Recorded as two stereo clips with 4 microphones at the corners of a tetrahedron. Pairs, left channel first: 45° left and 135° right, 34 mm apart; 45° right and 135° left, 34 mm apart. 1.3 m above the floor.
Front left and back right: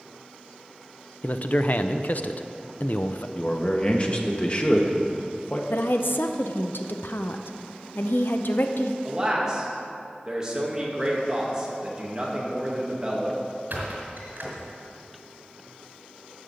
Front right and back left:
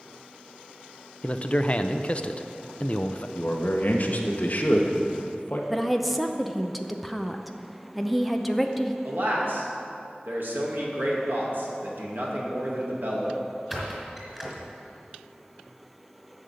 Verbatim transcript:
He lifted her hand and kissed it in the old fashion. You are very anxious that they should. What? But I had suffered him to depart, and he had directed... Alas! There are so many great thoughts that do nothing more than the bellow.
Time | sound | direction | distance
1.2 | a man speaking | 5° left | 0.5 m
3.4 | a man speaking | 10° right | 1.2 m
5.7 | a woman speaking | 40° left | 0.6 m
9.1 | a man speaking | 155° left | 2.5 m
13.7 | a squeak | 150° right | 3 m